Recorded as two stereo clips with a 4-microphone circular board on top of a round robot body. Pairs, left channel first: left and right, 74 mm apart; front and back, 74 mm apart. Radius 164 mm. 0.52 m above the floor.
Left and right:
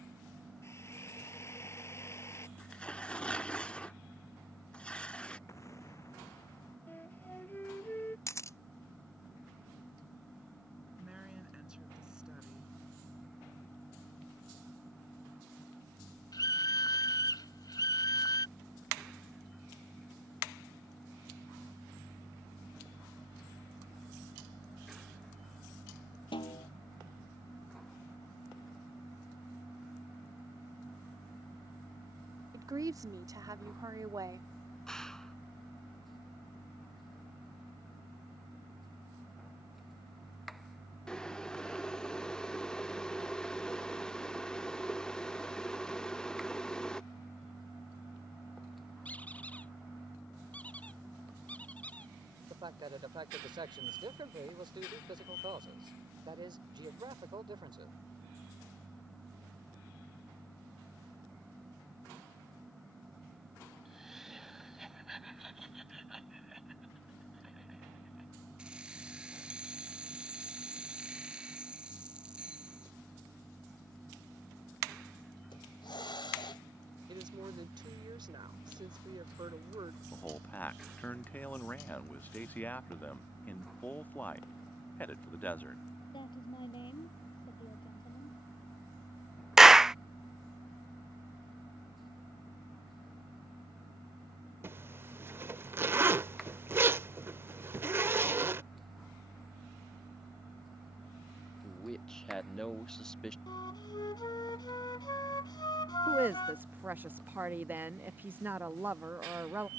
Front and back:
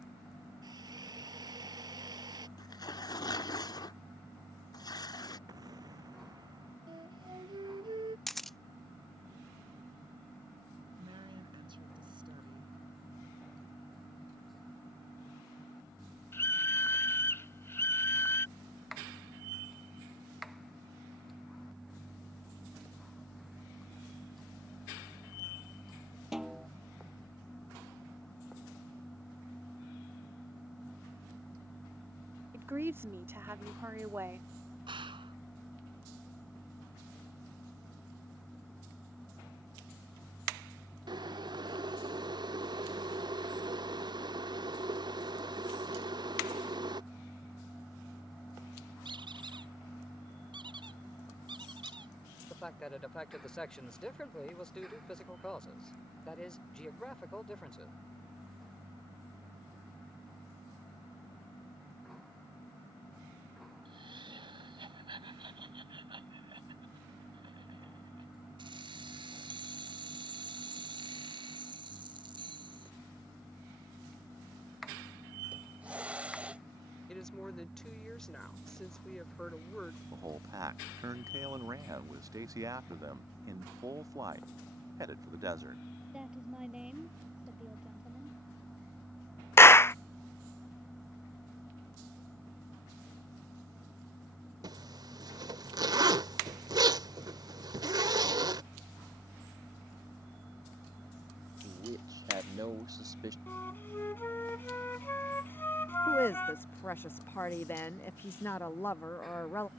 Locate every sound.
0.6 s a drill: 145° left
2.6 s tearing paper: 20° left
5.5 s an explosion: 140° left
6.9 s a flute: 155° left
8.3 s a camera shutter: 85° left
11.0 s a woman speaking: 170° right
16.3 s a scream: 60° left
26.3 s a snare drum: 95° left
32.5 s a woman speaking: 125° right
34.9 s a gunshot: 175° left
41.1 s boiling: 170° left
49.0 s a squeak: 165° left
52.5 s a man speaking: 80° right
63.9 s laughter: 175° right
68.6 s keys jangling: 165° right
75.5 s a hiss: 105° left
77.1 s a woman speaking: 85° right
80.1 s a man speaking: 155° left
86.1 s a woman speaking: 100° left
89.6 s a clap: 10° right
94.6 s a zipper: 150° right
101.6 s a man speaking: 170° left
103.5 s a flute: 65° left
106.1 s a woman speaking: 40° right